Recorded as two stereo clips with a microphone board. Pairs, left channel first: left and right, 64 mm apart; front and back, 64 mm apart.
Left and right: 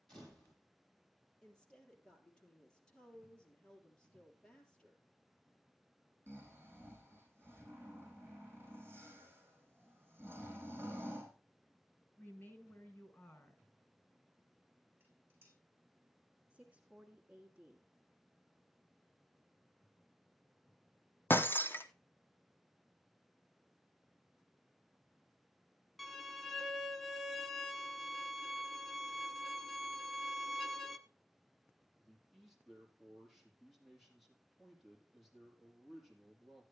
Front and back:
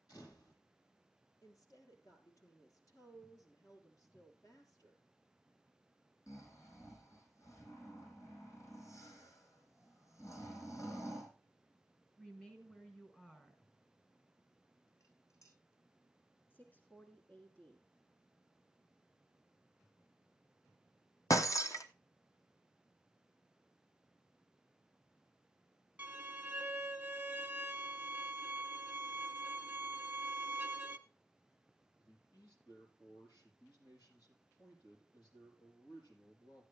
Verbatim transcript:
Instead, it got between his toes and held him still faster. Remain where you are. six forty A D. The East, therefore, should these nations have pointed as their original dwelling.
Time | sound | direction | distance
0.1 | a camera shutter | 10° left | 4 m
1.4 | a woman speaking | 15° left | 3 m
6.3 | snoring | 35° right | 7 m
12.2 | a woman speaking | 65° left | 1.6 m
15.0 | dishes clattering | 30° right | 6 m
16.5 | a woman speaking | 40° right | 1.2 m
21.3 | breaking glass | 35° left | 0.9 m
26.0 | a violin | 175° right | 1.1 m
32.0 | a man speaking | straight ahead | 4 m